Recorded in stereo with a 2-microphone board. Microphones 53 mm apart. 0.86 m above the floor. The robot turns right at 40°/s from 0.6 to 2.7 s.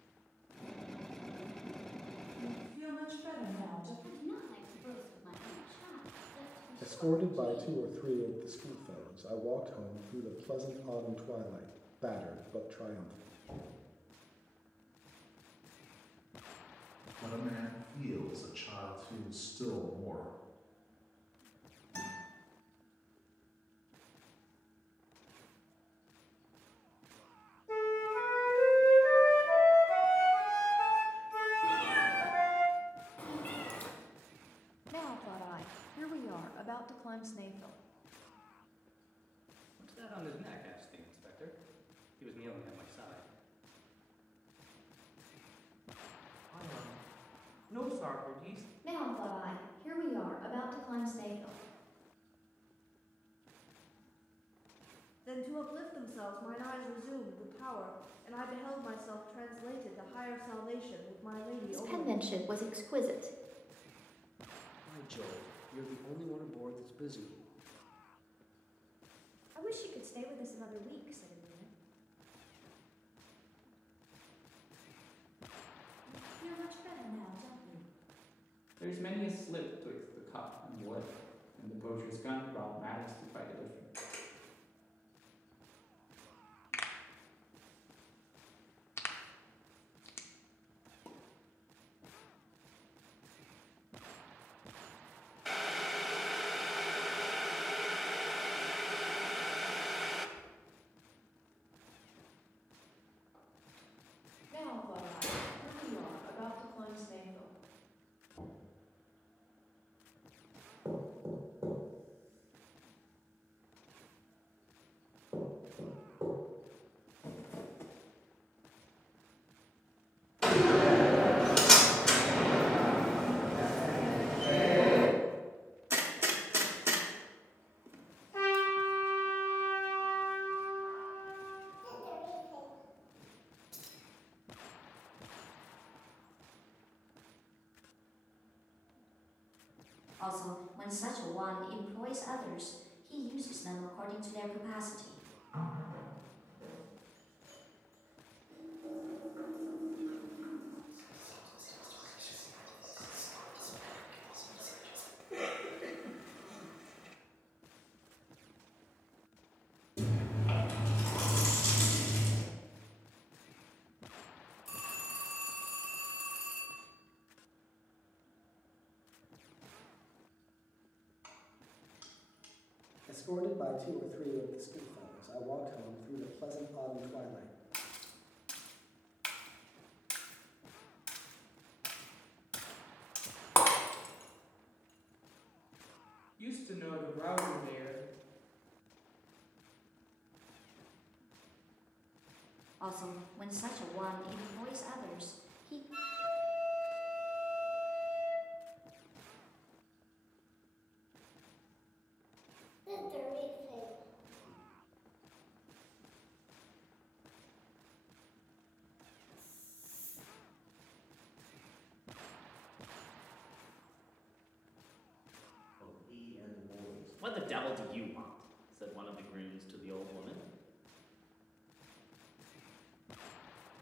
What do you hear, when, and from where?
2.4 s a woman speaking: 55° right (ahead or behind), 1.5 m
4.0 s a woman speaking: 40° left (ahead or behind), 2.0 m
6.8 s a man speaking: 25° right (ahead or behind), 0.5 m
13.4 s knocking: 25° right (ahead or behind), 2.5 m
17.2 s a man speaking: 10° left (ahead or behind), 1.1 m
21.9 s a guitar: 55° left (ahead or behind), 1.8 m
27.7 s a flute: 60° left (ahead or behind), 2 m
31.6 s a cat meowing: 35° left (ahead or behind), 0.9 m
34.9 s a woman speaking: 60° left (ahead or behind), 0.5 m
39.8 s a man speaking: 15° right (ahead or behind), 0.9 m
46.5 s a man speaking: 10° right (ahead or behind), 1.0 m
48.8 s a woman speaking: 35° left (ahead or behind), 1.8 m
55.3 s a woman speaking: 25° left (ahead or behind), 0.6 m
61.7 s a woman speaking: 25° right (ahead or behind), 0.6 m
64.9 s a man speaking: 15° left (ahead or behind), 0.7 m
69.5 s a woman speaking: 50° right (ahead or behind), 0.8 m
76.1 s a woman speaking: 35° right (ahead or behind), 1.9 m
78.8 s a man speaking: 60° left (ahead or behind), 1.5 m
83.9 s a camera shutter: 50° left (ahead or behind), 1.9 m
86.7 s a pop: 50° left (ahead or behind), 0.6 m
91.0 s a pop: 40° left (ahead or behind), 0.8 m
95.5 s boiling: centre (ahead or behind), 0.5 m
100.4 s a door slam: 25° left (ahead or behind), 1.4 m
104.5 s a woman speaking: 55° left (ahead or behind), 1.6 m
108.3 s knocking: 35° left (ahead or behind), 2 m
110.8 s knocking: 60° right (ahead or behind), 1.8 m
117.2 s crumpling: 50° left (ahead or behind), 0.7 m
120.4 s a door slam: 15° left (ahead or behind), 1.8 m
125.9 s a gunshot: 50° right (ahead or behind), 0.8 m
128.3 s a trumpet: 65° left (ahead or behind), 2.5 m
131.8 s a child speaking: 50° left (ahead or behind), 3.5 m
133.7 s keys jangling: centre (ahead or behind), 0.9 m
140.2 s a woman speaking: 10° left (ahead or behind), 2.5 m
145.5 s a running tap: 85° right, 1.8 m
150.9 s whispering: 30° right (ahead or behind), 2.5 m
155.2 s a cough: 10° right (ahead or behind), 0.5 m
160.0 s chewing: 60° left (ahead or behind), 2.0 m
164.7 s a phone ringing: 5° right (ahead or behind), 2.5 m
171.2 s keys jangling: 40° right (ahead or behind), 1.6 m
173.1 s a man speaking: 40° left (ahead or behind), 1.1 m
177.7 s a splash: 20° left (ahead or behind), 0.7 m
183.6 s breaking glass: 45° left (ahead or behind), 0.8 m
186.4 s a woman speaking: 55° left (ahead or behind), 2 m
192.8 s a woman speaking: 20° right (ahead or behind), 0.9 m
195.9 s a flute: 5° right (ahead or behind), 3 m
202.9 s a child speaking: 5° left (ahead or behind), 1.6 m
209.4 s a hiss: 65° left (ahead or behind), 1.8 m
215.8 s a man speaking: 40° left (ahead or behind), 3 m
217.2 s a man speaking: 5° right (ahead or behind), 1.1 m